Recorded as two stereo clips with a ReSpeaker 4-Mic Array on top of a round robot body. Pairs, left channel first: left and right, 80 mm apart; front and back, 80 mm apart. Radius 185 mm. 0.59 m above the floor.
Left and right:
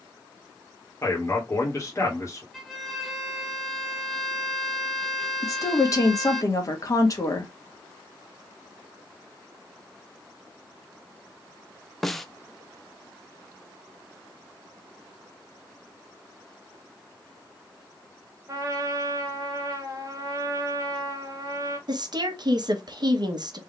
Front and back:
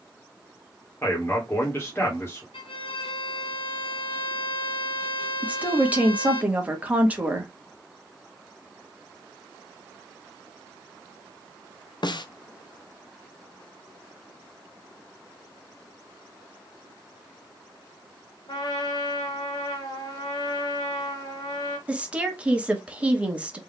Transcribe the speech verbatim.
I am not going to stand this. It still retains something of her contour. The staircase of paving stones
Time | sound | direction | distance
1.0 | a man speaking | 50° left | 1.7 m
2.5 | a violin | straight ahead | 0.8 m
5.4 | a woman speaking | 115° left | 1.6 m
12.0 | a snare drum | 5° left | 0.7 m
18.5 | a trumpet | 35° right | 0.6 m
21.9 | a woman speaking | 105° right | 1.4 m